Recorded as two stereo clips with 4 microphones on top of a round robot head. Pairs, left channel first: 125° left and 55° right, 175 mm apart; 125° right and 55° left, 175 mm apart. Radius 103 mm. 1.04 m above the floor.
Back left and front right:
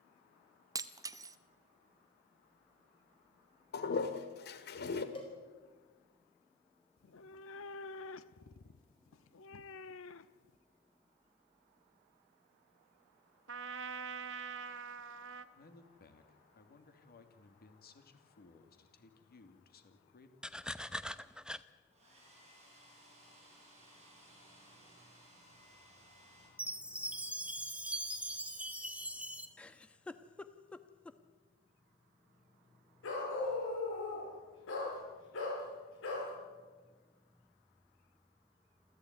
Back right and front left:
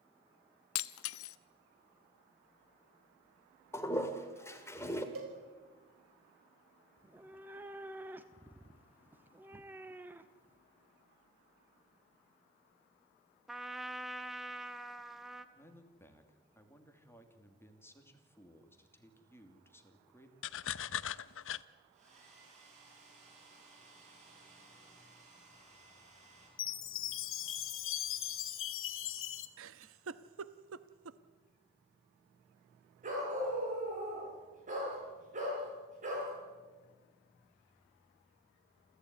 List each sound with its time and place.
0.8 s breaking glass: 130° right, 0.6 m
3.7 s a toilet flushing: 160° left, 1.9 m
5.2 s a cowbell: 60° left, 5 m
7.0 s a cat meowing: 135° left, 0.8 m
13.5 s a trumpet: 30° right, 0.9 m
15.6 s a man speaking: 160° left, 2.5 m
20.4 s breathing: 145° right, 0.6 m
21.9 s a hair dryer: straight ahead, 10 m
26.6 s a chime: 140° right, 1.5 m
29.6 s a giggle: 40° left, 0.8 m
33.0 s a dog barking: 105° left, 8.5 m